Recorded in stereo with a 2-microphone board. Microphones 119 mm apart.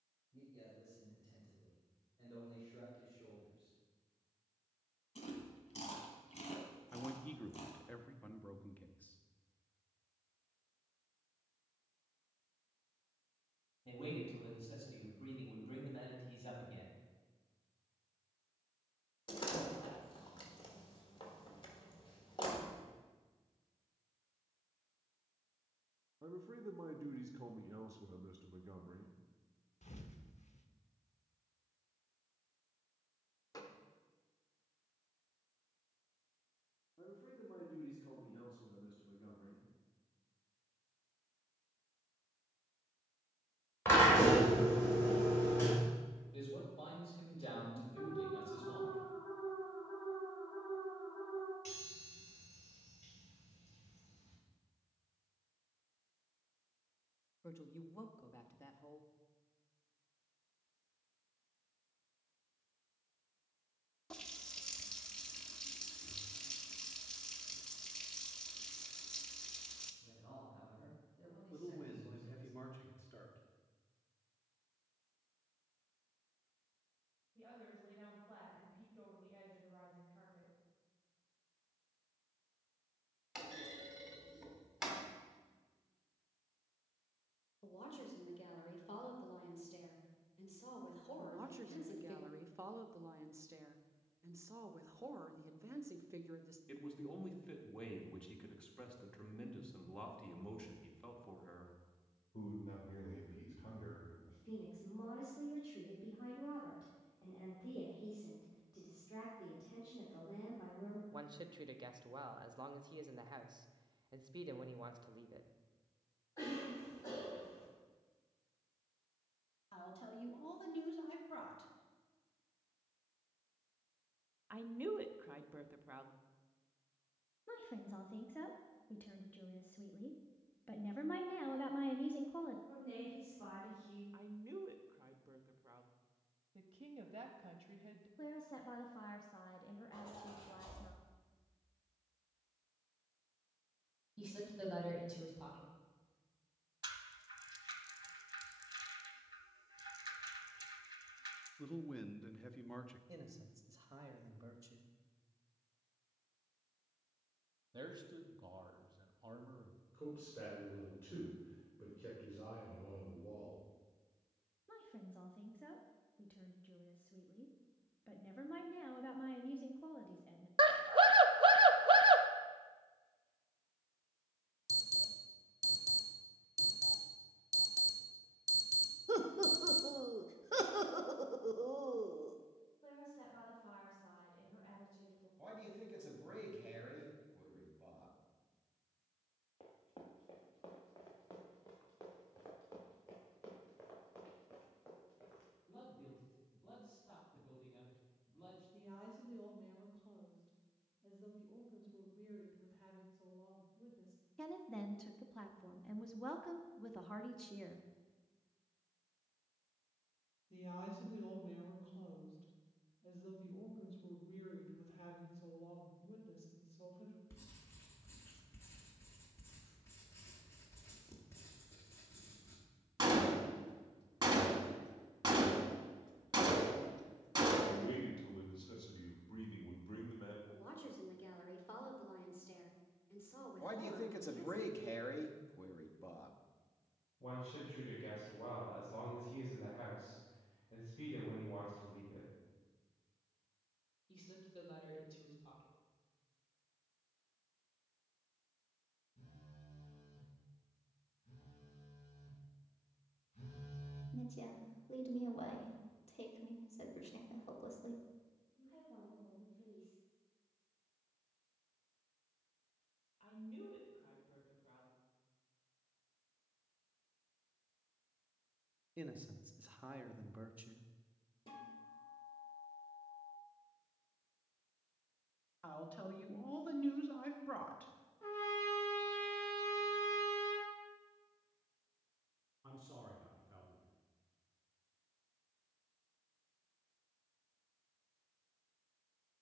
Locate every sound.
0.3 s a man speaking: 25° left (ahead or behind), 4 m; by 3.8 s 35° left (ahead or behind), 2.5 m
5.2 s chewing: 65° left (ahead or behind), 1.8 m
6.9 s a man speaking: 15° left (ahead or behind), 0.6 m
13.8 s a man speaking: 55° left (ahead or behind), 3.5 m
19.3 s a door slam: 45° left (ahead or behind), 1.5 m
26.2 s a man speaking: 25° right (ahead or behind), 0.6 m
29.8 s a thud: 75° left (ahead or behind), 0.7 m
33.5 s a gunshot: 30° left (ahead or behind), 0.8 m
37.0 s a man speaking: 40° left (ahead or behind), 1.5 m
43.9 s a drill: 20° left (ahead or behind), 4 m
46.3 s a man speaking: 55° left (ahead or behind), 4 m
48.0 s an alarm: 10° left (ahead or behind), 2 m
51.6 s a chime: 70° left (ahead or behind), 1.8 m
57.4 s a woman speaking: 20° left (ahead or behind), 0.7 m
64.1 s a running tap: 5° left (ahead or behind), 0.7 m
70.0 s a man speaking: 20° left (ahead or behind), 4.5 m
71.5 s a man speaking: 20° left (ahead or behind), 1.7 m
77.3 s a woman speaking: 10° left (ahead or behind), 3.5 m
83.3 s a clunk: 5° right (ahead or behind), 2.0 m
87.6 s a woman speaking: 60° left (ahead or behind), 2.0 m
91.2 s a woman speaking: 25° right (ahead or behind), 0.7 m
96.7 s a man speaking: 10° left (ahead or behind), 1.2 m
102.3 s a man speaking: 70° left (ahead or behind), 1.9 m
104.3 s a woman speaking: 35° left (ahead or behind), 1.9 m
111.1 s a man speaking: 40° right (ahead or behind), 0.6 m
116.4 s a cough: 25° left (ahead or behind), 5 m
119.7 s a woman speaking: 55° left (ahead or behind), 1.7 m
124.5 s a woman speaking: 15° right (ahead or behind), 0.6 m
127.5 s a woman speaking: 15° left (ahead or behind), 0.7 m
132.7 s a woman speaking: 25° left (ahead or behind), 3.5 m
134.1 s a woman speaking: 25° right (ahead or behind), 0.7 m
136.6 s a woman speaking: 45° right (ahead or behind), 0.7 m
138.2 s a woman speaking: 35° left (ahead or behind), 0.7 m
139.9 s a zipper: 35° left (ahead or behind), 3 m
144.2 s a woman speaking: 5° right (ahead or behind), 4 m
146.8 s a rattle: 35° right (ahead or behind), 0.7 m
151.6 s a man speaking: 5° left (ahead or behind), 0.5 m
153.1 s a man speaking: 30° right (ahead or behind), 0.8 m
157.7 s a man speaking: 35° right (ahead or behind), 0.8 m
159.9 s a man speaking: 20° left (ahead or behind), 2.5 m
164.7 s a woman speaking: 15° left (ahead or behind), 0.8 m
170.6 s a scream: 45° right (ahead or behind), 0.7 m
174.7 s an alarm: 30° right (ahead or behind), 0.9 m
179.1 s laughter: 30° right (ahead or behind), 0.6 m
182.8 s a woman speaking: 45° left (ahead or behind), 2.5 m
185.4 s a man speaking: 5° right (ahead or behind), 3.5 m
189.6 s running footsteps: 50° left (ahead or behind), 1.8 m; by 195.6 s 10° left (ahead or behind), 5.5 m
195.7 s a man speaking: 35° left (ahead or behind), 5 m
198.7 s a woman speaking: centre (ahead or behind), 1.2 m
204.4 s a woman speaking: 5° left (ahead or behind), 0.7 m
210.5 s a woman speaking: 60° left (ahead or behind), 2.5 m
217.3 s writing: 25° left (ahead or behind), 1.7 m
223.0 s a gunshot: 35° right (ahead or behind), 1.0 m
227.7 s a man speaking: 40° left (ahead or behind), 2.5 m
230.5 s a woman speaking: 20° left (ahead or behind), 1.9 m
233.6 s a man speaking: 25° left (ahead or behind), 0.8 m
237.2 s a man speaking: 55° left (ahead or behind), 2.5 m
244.1 s a woman speaking: 50° left (ahead or behind), 2.5 m
249.2 s a phone buzzing: 65° left (ahead or behind), 3 m
254.1 s a woman speaking: 60° left (ahead or behind), 1.4 m
258.6 s a woman speaking: 35° left (ahead or behind), 3 m
263.2 s a woman speaking: 65° left (ahead or behind), 3 m
269.0 s a man speaking: 15° right (ahead or behind), 0.7 m
271.5 s a guitar: 45° left (ahead or behind), 2.5 m
275.6 s a woman speaking: 15° left (ahead or behind), 1.1 m
278.2 s a trumpet: 20° left (ahead or behind), 2.5 m
282.6 s a man speaking: 20° right (ahead or behind), 1.5 m